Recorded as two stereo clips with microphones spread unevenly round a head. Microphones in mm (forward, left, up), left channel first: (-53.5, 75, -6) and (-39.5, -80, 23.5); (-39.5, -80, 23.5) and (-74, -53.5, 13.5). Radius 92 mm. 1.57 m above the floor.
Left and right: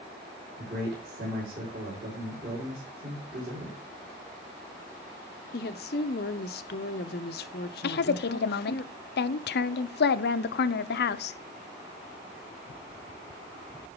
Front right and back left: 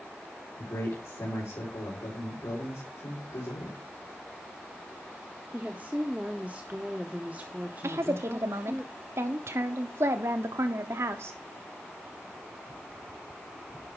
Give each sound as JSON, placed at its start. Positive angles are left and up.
{"t": 0.6, "sound": "a man speaking", "azimuth_deg": -45, "distance_m": 4.0}
{"t": 5.5, "sound": "a woman speaking", "azimuth_deg": 60, "distance_m": 0.6}
{"t": 7.8, "sound": "a woman speaking", "azimuth_deg": 100, "distance_m": 0.7}